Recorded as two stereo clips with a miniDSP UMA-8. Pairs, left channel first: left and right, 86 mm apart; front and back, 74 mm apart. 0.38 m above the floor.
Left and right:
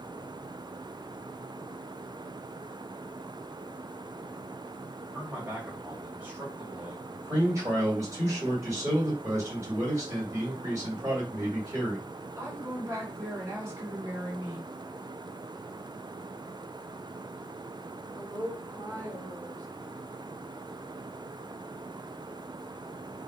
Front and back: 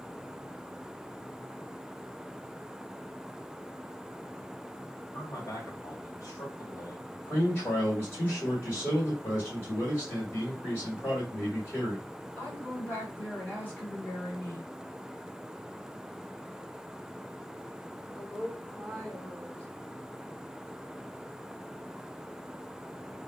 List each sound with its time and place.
5.1 s a man speaking: 25° right, 1.5 m
7.1 s a man speaking: 45° right, 1.8 m
12.4 s a woman speaking: 50° right, 1.8 m
18.1 s a woman speaking: 70° right, 1.4 m